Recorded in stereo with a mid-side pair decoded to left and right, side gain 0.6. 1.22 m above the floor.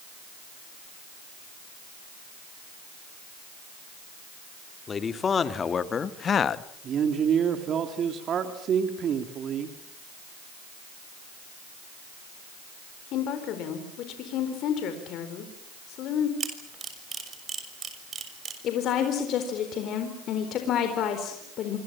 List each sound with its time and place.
4.9 s a man speaking: 30° left, 3 m; by 6.7 s 40° left, 1.3 m
6.8 s a man speaking: 45° right, 3 m
13.1 s a woman speaking: 60° left, 5 m
16.4 s a camera shutter: 35° right, 6.5 m
18.6 s a woman speaking: 55° left, 4 m